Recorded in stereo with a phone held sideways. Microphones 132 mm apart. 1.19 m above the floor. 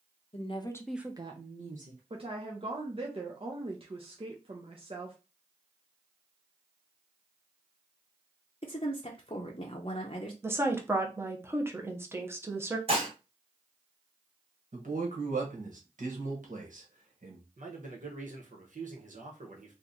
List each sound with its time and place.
0.3 s a woman speaking: 50° left (ahead or behind), 0.8 m; by 2.0 s 65° right (ahead or behind), 1.2 m
2.1 s a woman speaking: 40° right (ahead or behind), 0.7 m
8.6 s a woman speaking: 40° left (ahead or behind), 0.6 m
10.4 s a woman speaking: 15° right (ahead or behind), 0.8 m
12.9 s dishes clattering: 50° right (ahead or behind), 1.9 m
14.7 s a man speaking: 65° right (ahead or behind), 1.3 m
17.6 s a man speaking: 65° right (ahead or behind), 1.2 m